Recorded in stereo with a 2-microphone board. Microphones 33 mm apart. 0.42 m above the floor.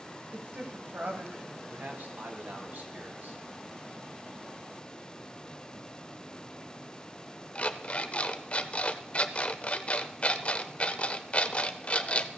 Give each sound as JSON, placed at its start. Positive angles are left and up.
{"t": 0.3, "sound": "a woman speaking", "side_deg": -55, "distance_m": 2.5}
{"t": 1.7, "sound": "a man speaking", "side_deg": -70, "distance_m": 3.0}
{"t": 7.5, "sound": "an alarm clock", "side_deg": 35, "distance_m": 0.7}